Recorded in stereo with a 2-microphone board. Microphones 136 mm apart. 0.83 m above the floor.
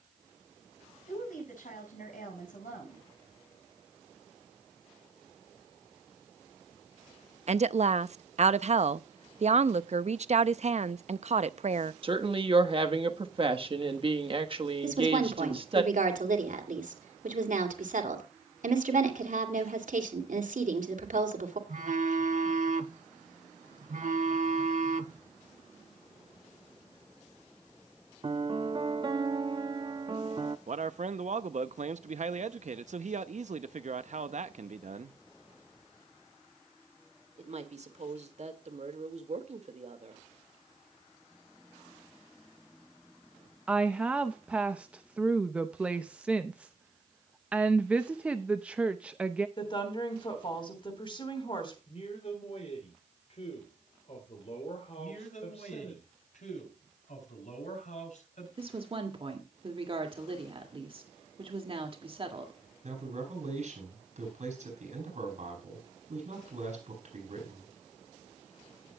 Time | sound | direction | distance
1.1 | a woman speaking | 75° left (ahead or behind) | 7 m
7.5 | a woman speaking | 55° right (ahead or behind) | 0.5 m
12.0 | a woman speaking | 40° right (ahead or behind) | 1.2 m
14.8 | a woman speaking | 75° right (ahead or behind) | 2.5 m
21.7 | a phone buzzing | 70° right (ahead or behind) | 1.0 m
28.2 | a piano | 35° right (ahead or behind) | 0.6 m
30.7 | a man speaking | 60° right (ahead or behind) | 0.6 m
37.4 | a woman speaking | 55° right (ahead or behind) | 1.7 m
43.7 | a woman speaking | 10° right (ahead or behind) | 0.7 m
49.6 | a woman speaking | 35° left (ahead or behind) | 3.5 m
51.9 | a man speaking | 50° left (ahead or behind) | 3 m
55.0 | a man speaking | 65° left (ahead or behind) | 5.5 m
58.6 | a woman speaking | 40° right (ahead or behind) | 2.0 m
62.8 | a man speaking | 55° right (ahead or behind) | 9 m